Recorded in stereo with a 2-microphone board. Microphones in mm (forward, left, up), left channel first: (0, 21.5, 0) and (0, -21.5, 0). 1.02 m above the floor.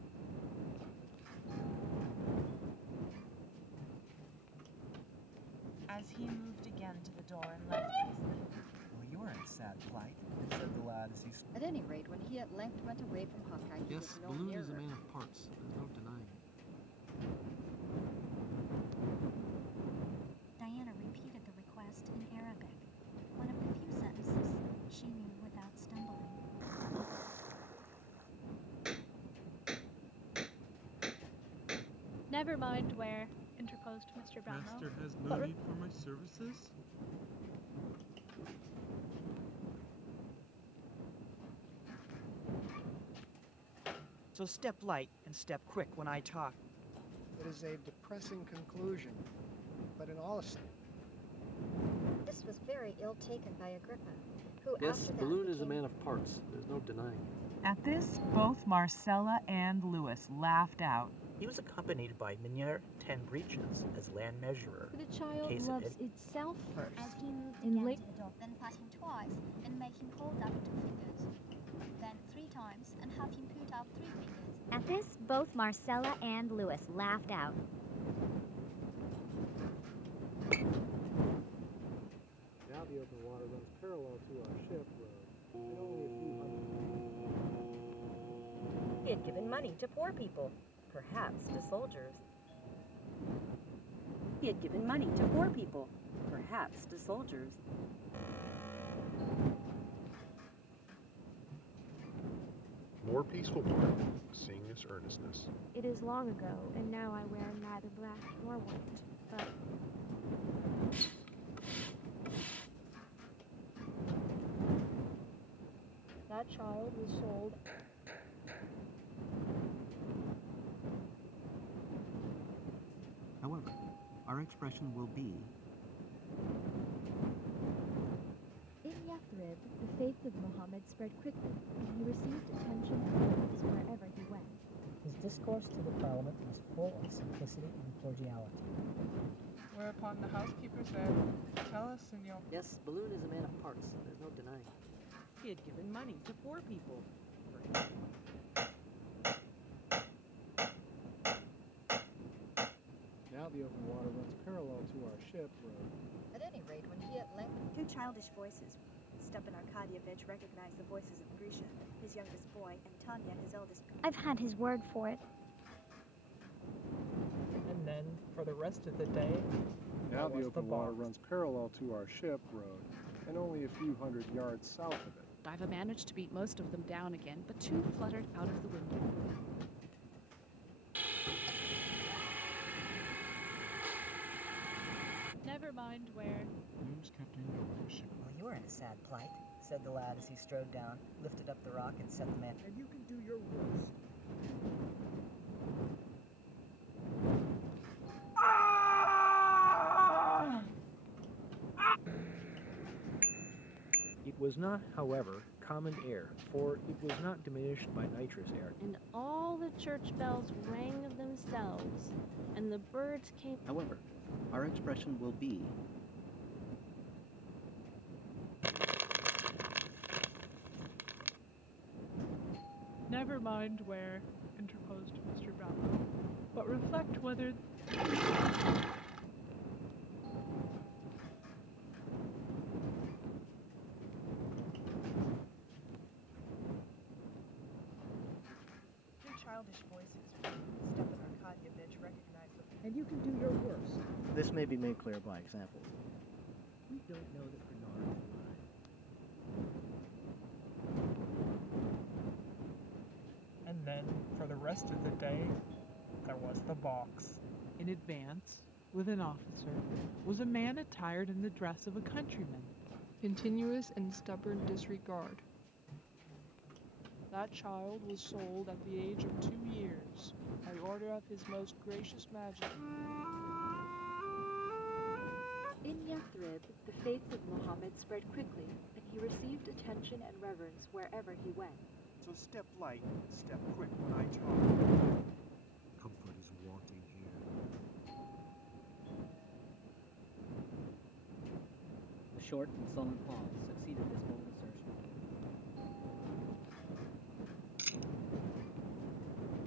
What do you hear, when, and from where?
5.9 s a woman speaking: 10° right (ahead or behind)
7.4 s a squeak: 35° left (ahead or behind)
8.9 s a man speaking: 70° right (ahead or behind)
11.5 s a woman speaking: 20° left (ahead or behind)
13.9 s a man speaking: 20° right (ahead or behind)
20.6 s a woman speaking: 5° left (ahead or behind)
26.6 s a splash: 65° right (ahead or behind)
28.9 s a gunshot: 15° right (ahead or behind)
32.3 s a woman speaking: 30° left (ahead or behind)
34.5 s a man speaking: 10° right (ahead or behind)
44.4 s a man speaking: 25° right (ahead or behind)
47.4 s a man speaking: 10° left (ahead or behind)
52.3 s a woman speaking: 30° left (ahead or behind)
54.8 s a man speaking: 55° left (ahead or behind)
57.6 s a woman speaking: 85° right
61.4 s a man speaking: 60° right (ahead or behind)
64.9 s a woman speaking: 25° left (ahead or behind)
67.0 s a woman speaking: 5° left (ahead or behind)
68.4 s a woman speaking: 5° left (ahead or behind)
74.7 s a woman speaking: 60° left (ahead or behind)
80.5 s a squeak: 60° right (ahead or behind)
82.7 s a man speaking: 80° right
85.5 s singing: 75° right (ahead or behind)
89.0 s a woman speaking: 55° left (ahead or behind)
94.4 s a woman speaking: 70° right (ahead or behind)
98.1 s an alarm: 65° left (ahead or behind)
103.0 s a man speaking: 40° left (ahead or behind)
105.7 s a woman speaking: 70° left (ahead or behind)
110.9 s a splash: 40° left (ahead or behind)
116.3 s a woman speaking: 35° right (ahead or behind)
117.7 s a gunshot: 45° right (ahead or behind)
123.4 s a man speaking: 85° right
128.8 s a woman speaking: 75° right (ahead or behind)
135.0 s a man speaking: 80° right
139.7 s a woman speaking: centre (ahead or behind)
142.5 s a man speaking: 85° right
145.4 s a woman speaking: 20° left (ahead or behind)
147.7 s a gunshot: 80° right
153.3 s a man speaking: centre (ahead or behind)
156.3 s a woman speaking: 10° right (ahead or behind)
157.7 s a woman speaking: 70° left (ahead or behind)
164.0 s a woman speaking: 45° right (ahead or behind)
167.7 s a woman speaking: 5° right (ahead or behind)
170.1 s a man speaking: 80° left
175.4 s a woman speaking: 25° right (ahead or behind)
180.9 s sawing: 45° right (ahead or behind)
185.4 s a woman speaking: 20° right (ahead or behind)
186.8 s a man speaking: 20° right (ahead or behind)
188.2 s a man speaking: 80° right
192.6 s a woman speaking: 85° left
198.4 s a scream: 55° left (ahead or behind)
202.1 s a bicycle bell: 45° right (ahead or behind)
204.2 s a man speaking: 50° left (ahead or behind)
208.8 s a woman speaking: 25° right (ahead or behind)
213.7 s a man speaking: 30° left (ahead or behind)
218.6 s crumpling: 60° right (ahead or behind)
223.1 s a woman speaking: 40° left (ahead or behind)
227.9 s a splash: 20° right (ahead or behind)
239.2 s a woman speaking: 30° left (ahead or behind)
242.8 s a woman speaking: 15° left (ahead or behind)
244.3 s a man speaking: 65° left (ahead or behind)
246.9 s a man speaking: 50° left (ahead or behind)
253.7 s a woman speaking: 70° left (ahead or behind)
257.8 s a woman speaking: 50° left (ahead or behind)
263.2 s a woman speaking: 15° left (ahead or behind)
267.3 s a woman speaking: 15° right (ahead or behind)
272.8 s a flute: 5° right (ahead or behind)
275.8 s a woman speaking: 50° left (ahead or behind)
282.2 s a man speaking: 80° left
286.0 s a man speaking: 70° right (ahead or behind)
292.4 s a man speaking: 50° left (ahead or behind)
297.8 s a dropped coin: 50° right (ahead or behind)